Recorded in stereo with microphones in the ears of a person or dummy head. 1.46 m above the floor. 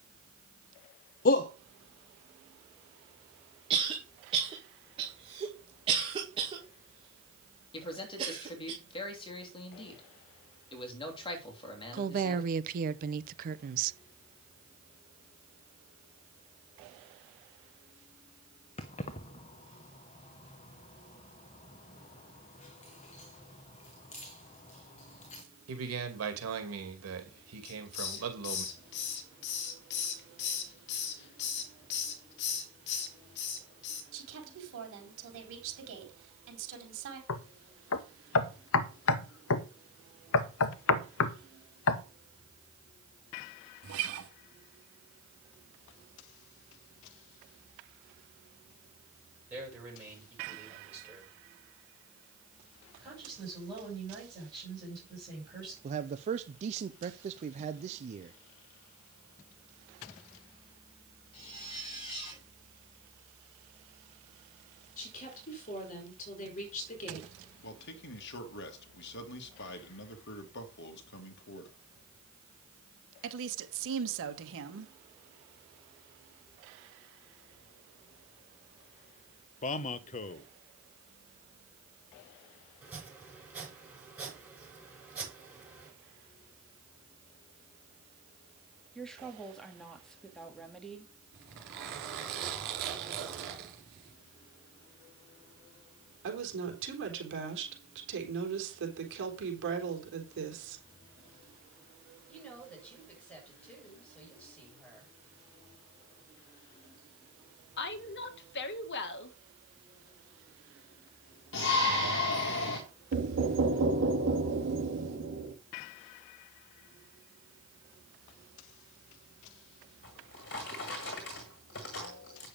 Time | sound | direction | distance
1.2 | a shout | 50° left (ahead or behind) | 0.6 m
3.7 | a cough | 30° right (ahead or behind) | 1.9 m
7.7 | a man speaking | 30° left (ahead or behind) | 3 m
11.9 | a woman speaking | 45° right (ahead or behind) | 1.0 m
18.8 | keys jangling | 20° left (ahead or behind) | 0.6 m
25.7 | a man speaking | 85° right | 2.5 m
27.6 | a hiss | 60° left (ahead or behind) | 1.5 m
34.1 | a woman speaking | 75° right (ahead or behind) | 4.5 m
37.3 | knocking | 75° left (ahead or behind) | 0.7 m
43.8 | a guitar | 70° right (ahead or behind) | 1.4 m
49.5 | a man speaking | 5° right (ahead or behind) | 7.5 m
53.0 | a woman speaking | 20° right (ahead or behind) | 6.5 m
55.8 | a man speaking | 35° right (ahead or behind) | 0.6 m
61.3 | a zipper | 30° left (ahead or behind) | 6.5 m
65.0 | a woman speaking | 45° left (ahead or behind) | 4.5 m
67.6 | a man speaking | 60° left (ahead or behind) | 1.7 m
73.2 | a woman speaking | 75° right (ahead or behind) | 1.8 m
79.6 | a man speaking | 40° left (ahead or behind) | 0.8 m
82.8 | chopping | 10° right (ahead or behind) | 8.5 m
89.0 | a woman speaking | 5° left (ahead or behind) | 2 m
91.3 | a zipper | 55° right (ahead or behind) | 3.5 m
96.2 | a woman speaking | 70° right (ahead or behind) | 3.5 m
102.3 | a woman speaking | 10° left (ahead or behind) | 6 m
107.8 | a woman speaking | 60° left (ahead or behind) | 1.7 m
111.5 | a shout | 65° left (ahead or behind) | 1.8 m
113.1 | knocking | 65° right (ahead or behind) | 2.5 m
120.0 | a drawer | 45° left (ahead or behind) | 1.8 m